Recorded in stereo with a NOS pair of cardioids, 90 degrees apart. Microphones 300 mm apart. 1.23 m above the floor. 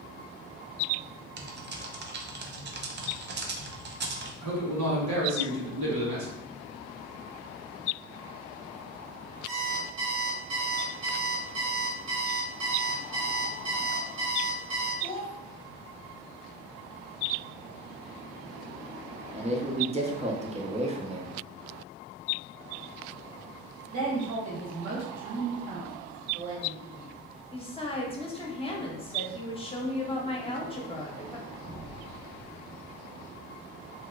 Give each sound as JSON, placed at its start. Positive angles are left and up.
{"t": 1.4, "sound": "typing on a keyboard", "azimuth_deg": -35, "distance_m": 0.7}
{"t": 4.4, "sound": "a man speaking", "azimuth_deg": -70, "distance_m": 1.8}
{"t": 9.5, "sound": "an alarm clock", "azimuth_deg": -70, "distance_m": 1.6}
{"t": 15.0, "sound": "a child speaking", "azimuth_deg": 25, "distance_m": 1.1}
{"t": 19.3, "sound": "a man speaking", "azimuth_deg": -20, "distance_m": 0.8}
{"t": 23.9, "sound": "a woman speaking", "azimuth_deg": -60, "distance_m": 1.4}
{"t": 27.5, "sound": "a woman speaking", "azimuth_deg": 20, "distance_m": 1.0}
{"t": 31.5, "sound": "an explosion", "azimuth_deg": -60, "distance_m": 1.5}